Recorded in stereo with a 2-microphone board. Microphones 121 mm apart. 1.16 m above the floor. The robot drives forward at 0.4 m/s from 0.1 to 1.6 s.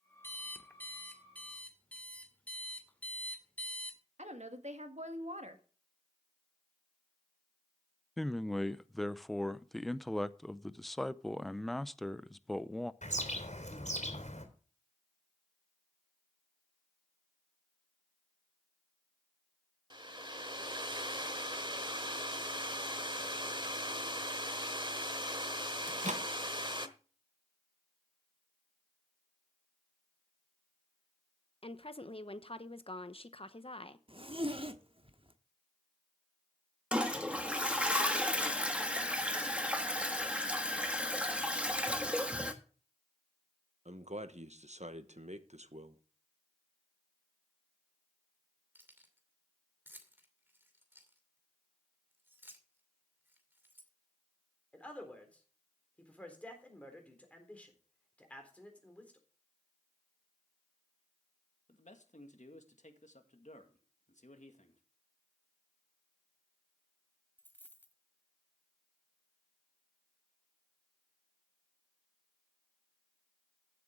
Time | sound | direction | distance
0.2 | an alarm clock | 15° left (ahead or behind) | 1.0 m
4.2 | a woman speaking | 65° right (ahead or behind) | 1.6 m
8.2 | a man speaking | centre (ahead or behind) | 0.6 m
13.0 | a bird | 70° left (ahead or behind) | 3.5 m
19.9 | a hair dryer | 35° right (ahead or behind) | 1.0 m
25.9 | a microwave | 70° right (ahead or behind) | 0.9 m
31.6 | a woman speaking | 45° left (ahead or behind) | 0.9 m
34.1 | a zipper | 45° right (ahead or behind) | 0.8 m
36.9 | a toilet flushing | 10° right (ahead or behind) | 1.5 m
43.9 | a man speaking | 65° right (ahead or behind) | 1.1 m
48.8 | keys jangling | 15° right (ahead or behind) | 2.5 m
54.7 | a man speaking | 10° left (ahead or behind) | 4 m
61.7 | a man speaking | 70° left (ahead or behind) | 1.9 m
67.4 | a dropped coin | 15° left (ahead or behind) | 1.8 m